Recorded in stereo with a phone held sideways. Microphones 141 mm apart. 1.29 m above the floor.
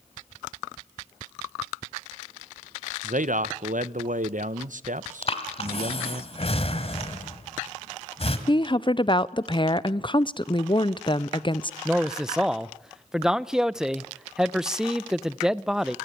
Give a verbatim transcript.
Zadok led the way down the steps, and the young man He hovered about the pair and constantly warned them against... Nor was this all, for Don Quixote had perceived that the dead body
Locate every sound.
3.0 s a man speaking: 65° right (ahead or behind), 0.8 m
5.2 s breathing: 45° left (ahead or behind), 1.8 m
8.5 s a woman speaking: 35° left (ahead or behind), 0.5 m
11.8 s a man speaking: 5° right (ahead or behind), 0.5 m